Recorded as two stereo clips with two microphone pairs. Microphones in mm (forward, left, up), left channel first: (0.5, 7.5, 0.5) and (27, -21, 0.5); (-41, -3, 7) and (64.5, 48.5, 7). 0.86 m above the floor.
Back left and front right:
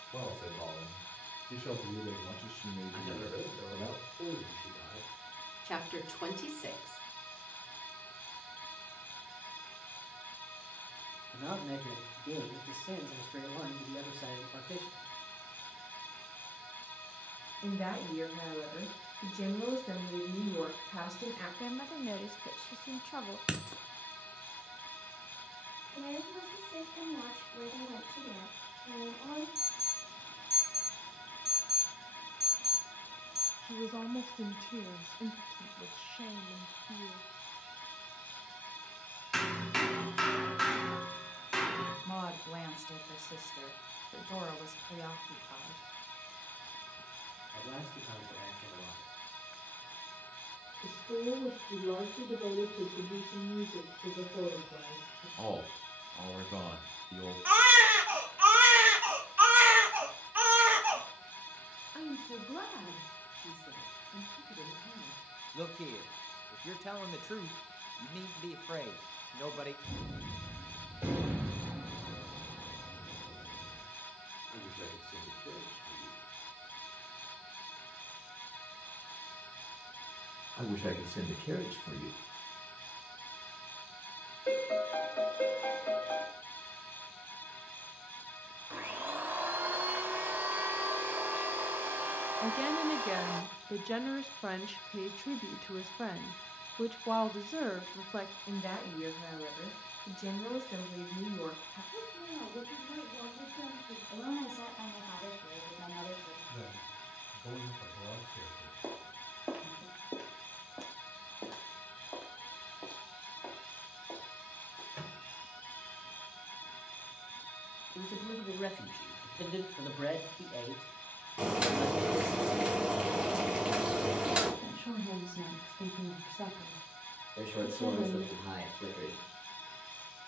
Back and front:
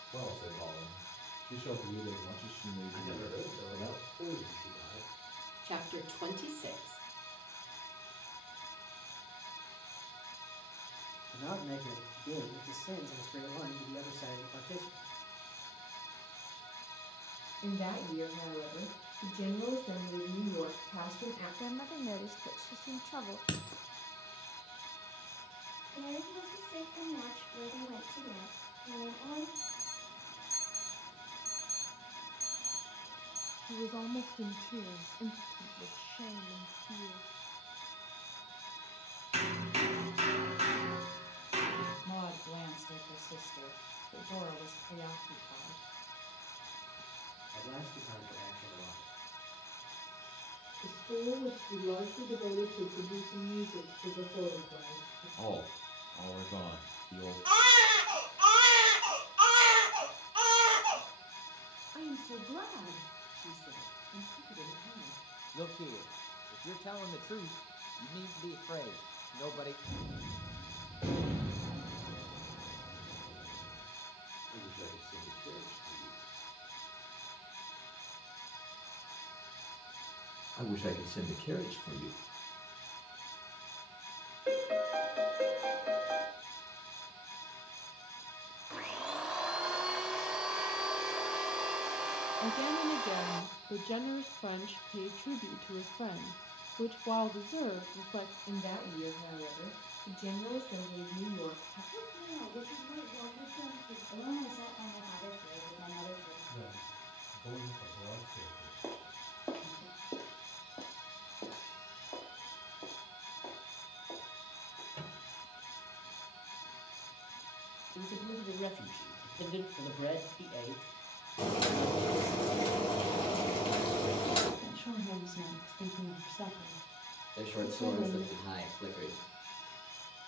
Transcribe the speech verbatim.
Well, said Balin. She shall breathe as much as she may I never heard though about poison she died. Chapter twenty-six. The Mount Magnet game descends in a straight line to the other side of the partition. In that year, however, the General Assembly of New York passed an act. Grandmother noticed that she seemed troubled. Mary was to sit and watch where they went to bed, and went on. She was almost in tears, impotent with shame and fear. Maud glanced at her sister, but Dora was preoccupied. At last the time for action arrived. The square was to be largely devoted to producing music for the photo class. All, all are gone. The old... I am so glad, she said, and took it in her hand. Look here, if you're telling the truth, you needn't be afraid. Nobody... I wish I could sing a dirge for you. I wish I could send a carriage for you. Again and again, the generous French paid tribute to his friend, which, while deserved, reflects... In that year, however, the General Assembly of New York... Quick now, Richard might want her donkey. Alone I sat by my father's grave with my mother's ring. Then, going up a broad staircase. There was a political refugee, attendant for the bread he ate. That shorthand smoke, speaking of her supper. Their short swords lifted high, flickered.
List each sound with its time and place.
0.1 s a man speaking: 165° left, 3 m; by 3.9 s 95° right, 1.4 m
2.9 s a man speaking: 35° right, 2.5 m
5.7 s a woman speaking: 65° left, 1.6 m
11.3 s a man speaking: 90° right, 1.3 m
17.6 s a woman speaking: 140° right, 1.3 m
21.6 s a woman speaking: 165° left, 0.6 m
23.5 s a dropped coin: 110° right, 0.7 m
25.9 s a woman speaking: 75° right, 3 m
29.6 s an alarm: 125° right, 2.5 m
33.6 s a woman speaking: 90° right, 0.7 m
39.3 s hammering: 50° left, 1.4 m
42.0 s a woman speaking: 150° right, 0.9 m
47.5 s a man speaking: 65° right, 2.5 m
50.8 s a woman speaking: 70° right, 3 m
55.4 s a man speaking: 125° right, 1.2 m
57.5 s a baby crying: 20° right, 1.3 m
61.9 s a woman speaking: 90° left, 1.9 m
65.5 s a man speaking: 125° right, 0.6 m
69.8 s a gunshot: 45° right, 3 m
74.5 s a man speaking: 175° left, 2.5 m
80.6 s a man speaking: 75° right, 3.5 m
84.5 s a piano: 105° left, 0.9 m
88.7 s a blender: 55° right, 0.9 m
92.4 s a woman speaking: 130° right, 0.6 m
98.5 s a woman speaking: 145° right, 1.2 m
101.9 s a woman speaking: 100° right, 3 m
104.1 s a woman speaking: 155° right, 2 m
106.5 s a man speaking: 170° left, 3 m
108.8 s footsteps: 55° right, 1.3 m; by 114.8 s 175° left, 3 m
114.9 s a microwave: 10° right, 1.8 m
118.0 s a man speaking: 170° right, 1.4 m
121.4 s boiling: 110° right, 2.5 m
124.6 s a woman speaking: 70° right, 4.5 m
127.4 s a man speaking: 70° right, 3.5 m